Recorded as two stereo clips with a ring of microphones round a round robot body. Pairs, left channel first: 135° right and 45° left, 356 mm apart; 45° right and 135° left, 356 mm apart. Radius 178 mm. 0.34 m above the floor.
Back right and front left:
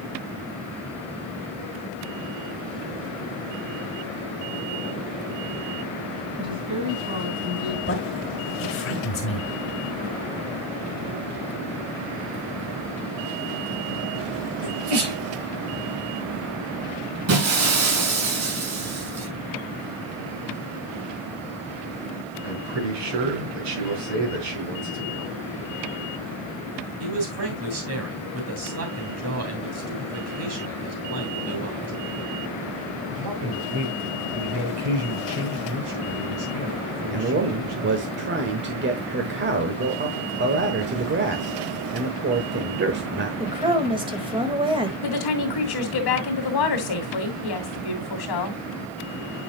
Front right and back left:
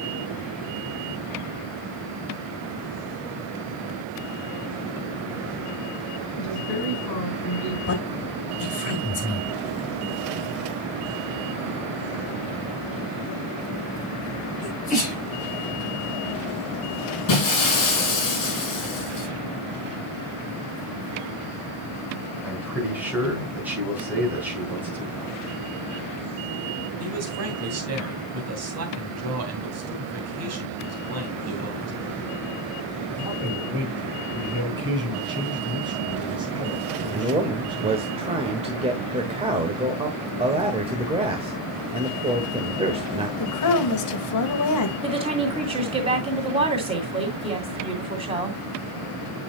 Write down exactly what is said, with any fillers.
But it frightens me. I'm pretty sure that she will say that she wants to. He was frankly staring, with a slackened jaw and with stupefaction in his blank blue eyes. The talking was weak, and he had occasionally changed the instrument in his hand. And the woman was trying to get her cow to go up a ladder to the grass, and the poor thing durst not. Oh, Mister Flood, away. Did the tiny creatures get back into the water safely? He asked the beautiful shell.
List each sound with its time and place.
6.4 s a woman speaking: 20° right, 3 m
7.9 s a man speaking: 90° right, 1.8 m
14.6 s a sneeze: 25° left, 6.5 m
17.3 s breaking glass: 10° right, 5 m
22.4 s a man speaking: 50° left, 4 m
27.0 s a man speaking: 90° left, 3 m
33.1 s a man speaking: 60° left, 3.5 m
37.1 s a man speaking: 75° left, 1.3 m
43.4 s a woman speaking: 30° right, 1.4 m
45.0 s a woman speaking: 150° right, 2.5 m